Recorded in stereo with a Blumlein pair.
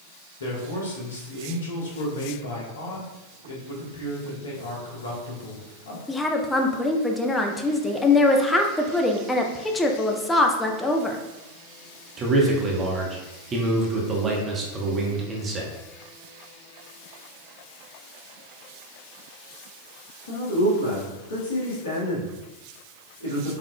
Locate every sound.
0.4 s a man speaking: 65° left, 1.3 m
6.1 s a woman speaking: 10° left, 0.6 m
12.2 s a man speaking: 25° right, 0.9 m
20.3 s a man speaking: 70° left, 1.4 m